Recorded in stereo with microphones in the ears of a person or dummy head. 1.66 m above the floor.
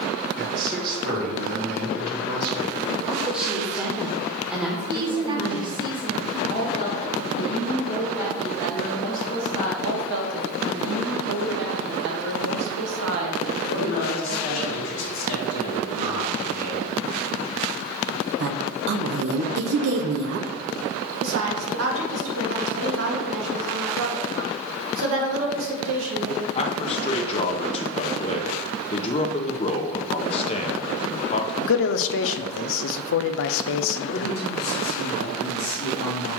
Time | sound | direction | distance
0.4 | a man speaking | 50° right (ahead or behind) | 2.5 m
3.0 | a woman speaking | 5° right (ahead or behind) | 0.8 m
4.9 | a woman speaking | 25° right (ahead or behind) | 1.0 m
6.5 | a woman speaking | 50° left (ahead or behind) | 1.8 m
9.8 | a woman speaking | 70° right (ahead or behind) | 1.6 m
13.7 | a man speaking | 70° left (ahead or behind) | 3 m
18.4 | a woman speaking | 60° right (ahead or behind) | 0.8 m
21.2 | a woman speaking | 75° right (ahead or behind) | 1.9 m
26.6 | a man speaking | 35° left (ahead or behind) | 0.9 m
31.6 | a man speaking | 70° left (ahead or behind) | 0.5 m
34.0 | a man speaking | 50° left (ahead or behind) | 2.5 m